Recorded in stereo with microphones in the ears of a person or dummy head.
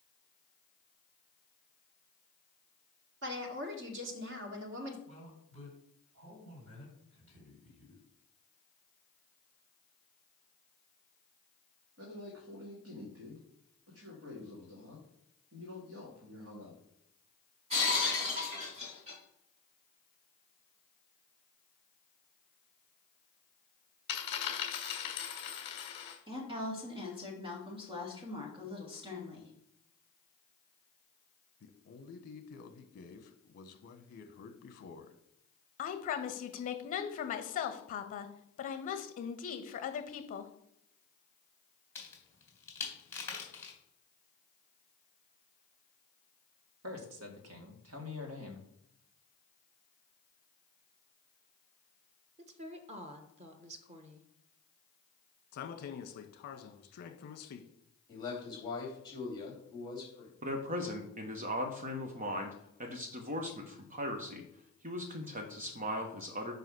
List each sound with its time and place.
3.2 s a woman speaking: 70° right (ahead or behind), 1.9 m
5.1 s a man speaking: 80° right, 4.5 m
12.0 s a man speaking: 75° right (ahead or behind), 2 m
17.7 s breaking glass: 35° right (ahead or behind), 2.5 m
24.1 s a dropped coin: 30° left (ahead or behind), 1.5 m
26.3 s a woman speaking: 25° right (ahead or behind), 2 m
31.6 s a man speaking: 55° left (ahead or behind), 1.2 m
35.8 s a woman speaking: 45° left (ahead or behind), 1.1 m
42.0 s a crack: 15° left (ahead or behind), 3 m
46.8 s a man speaking: 85° right, 1.7 m
52.4 s a woman speaking: 40° right (ahead or behind), 1.2 m
55.5 s a man speaking: 60° left (ahead or behind), 1.2 m
58.1 s a man speaking: 25° left (ahead or behind), 3 m
60.4 s a man speaking: 40° right (ahead or behind), 1.0 m